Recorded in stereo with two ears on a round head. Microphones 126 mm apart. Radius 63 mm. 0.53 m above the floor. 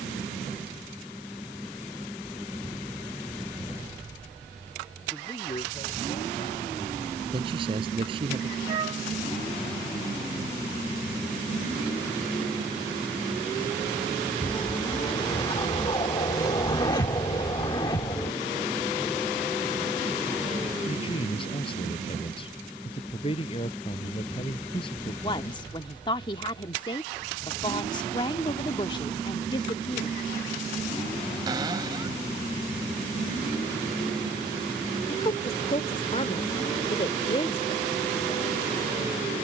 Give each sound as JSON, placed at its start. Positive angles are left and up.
{"t": 5.1, "sound": "a man speaking", "side_deg": 15}
{"t": 7.3, "sound": "a man speaking", "side_deg": -40}
{"t": 8.7, "sound": "a flute", "side_deg": -35}
{"t": 14.4, "sound": "a whoosh", "side_deg": 30}
{"t": 20.9, "sound": "a man speaking", "side_deg": 40}
{"t": 25.2, "sound": "a woman speaking", "side_deg": 35}
{"t": 31.5, "sound": "a cupboard door", "side_deg": -30}
{"t": 35.1, "sound": "a woman speaking", "side_deg": 40}